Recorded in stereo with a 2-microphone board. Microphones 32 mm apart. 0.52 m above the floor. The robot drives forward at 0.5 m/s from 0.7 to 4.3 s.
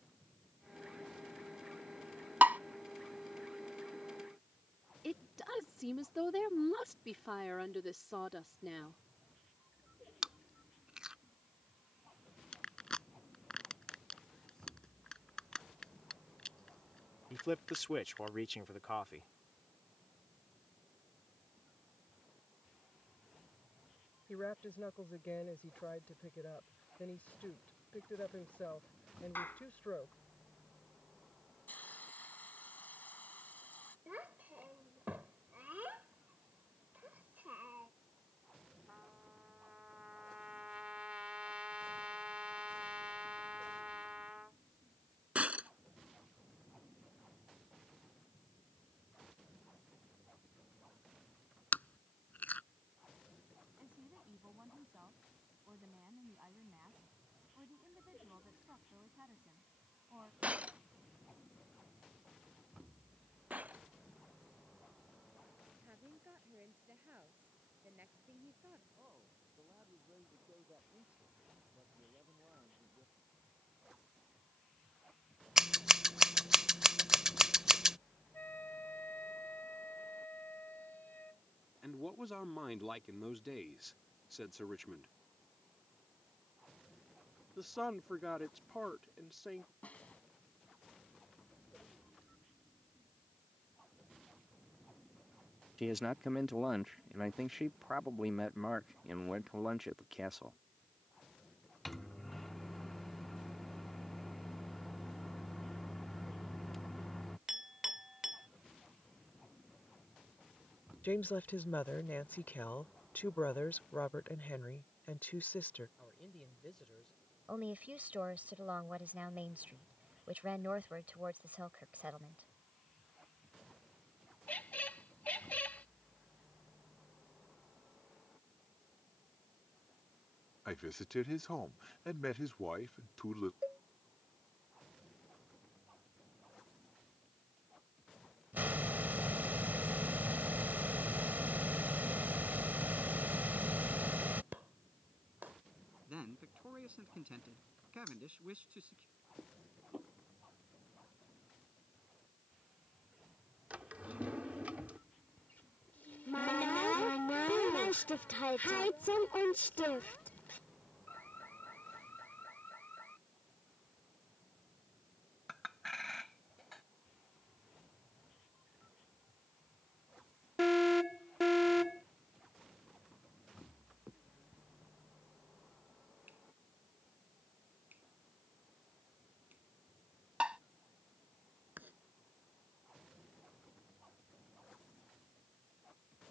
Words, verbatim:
It does seem as though there must be fire under this sawdust now. He flipped the switch while reaching for the coffee. He rapped his knuckles again as he tried to pick it up. Then he stooped, picked it up himself, and with two strokes... or the man in the iron mask, or the individual that struck Billy Patterson, or... Having got her into the house, the next thing he thought... Oh, the lad was ready to go that instant, but the eleven rounds were different. And what was our mind like in those days? Said Sir Richmond. The sun forgot its part and sank. She has not come in to lunch, and I think she probably met Mark and went to lunch at the castle. James left his mother, Nancy Kell, two brothers, Robert and Henry, and two sisters. Our Indian visitors. Only a few stores stood along what is now Main Street, which ran northward towards the Selkirk settlement. I visited his home and met his wife and two little... Then, victorious and contented, Cavendish wished to secure... Meine Bleistift Heizen und Stift.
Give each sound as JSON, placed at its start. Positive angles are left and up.
{"t": 2.4, "sound": "tapping", "side_deg": -65}
{"t": 5.0, "sound": "a woman speaking", "side_deg": -5}
{"t": 10.2, "sound": "chewing", "side_deg": -25}
{"t": 12.5, "sound": "crushing", "side_deg": 25}
{"t": 17.3, "sound": "a man speaking", "side_deg": -5}
{"t": 24.3, "sound": "a woman speaking", "side_deg": 55}
{"t": 29.4, "sound": "a clap", "side_deg": 75}
{"t": 31.7, "sound": "a hiss", "side_deg": 60}
{"t": 34.1, "sound": "a child speaking", "side_deg": -60}
{"t": 38.9, "sound": "a trumpet", "side_deg": -40}
{"t": 45.4, "sound": "breaking glass", "side_deg": -45}
{"t": 51.7, "sound": "chewing", "side_deg": 65}
{"t": 53.8, "sound": "a woman speaking", "side_deg": -45}
{"t": 60.4, "sound": "breaking glass", "side_deg": -45}
{"t": 63.5, "sound": "breaking glass", "side_deg": -55}
{"t": 65.8, "sound": "a woman speaking", "side_deg": -70}
{"t": 68.9, "sound": "a man speaking", "side_deg": -40}
{"t": 75.6, "sound": "scissors", "side_deg": -15}
{"t": 78.3, "sound": "a flute", "side_deg": 65}
{"t": 81.8, "sound": "a man speaking", "side_deg": -5}
{"t": 87.6, "sound": "a woman speaking", "side_deg": -5}
{"t": 89.8, "sound": "a snare drum", "side_deg": 50}
{"t": 95.8, "sound": "a man speaking", "side_deg": -10}
{"t": 101.8, "sound": "a microwave", "side_deg": 5}
{"t": 107.5, "sound": "a clink", "side_deg": -15}
{"t": 111.0, "sound": "a woman speaking", "side_deg": 65}
{"t": 116.0, "sound": "a man speaking", "side_deg": 15}
{"t": 117.5, "sound": "a woman speaking", "side_deg": -50}
{"t": 124.5, "sound": "a squeak", "side_deg": 55}
{"t": 130.7, "sound": "a man speaking", "side_deg": 10}
{"t": 133.6, "sound": "a cowbell", "side_deg": -35}
{"t": 138.5, "sound": "a hiss", "side_deg": -70}
{"t": 144.5, "sound": "an explosion", "side_deg": -75}
{"t": 146.1, "sound": "a man speaking", "side_deg": -40}
{"t": 148.1, "sound": "a pop", "side_deg": 30}
{"t": 149.4, "sound": "dishes clattering", "side_deg": -25}
{"t": 153.7, "sound": "a drawer", "side_deg": -45}
{"t": 155.4, "sound": "a cupboard door", "side_deg": 65}
{"t": 161.1, "sound": "an alarm", "side_deg": 70}
{"t": 165.5, "sound": "a clink", "side_deg": 10}
{"t": 170.6, "sound": "an alarm", "side_deg": -5}
{"t": 174.1, "sound": "a finger snap", "side_deg": -75}
{"t": 180.4, "sound": "tapping", "side_deg": -35}
{"t": 181.8, "sound": "writing", "side_deg": -70}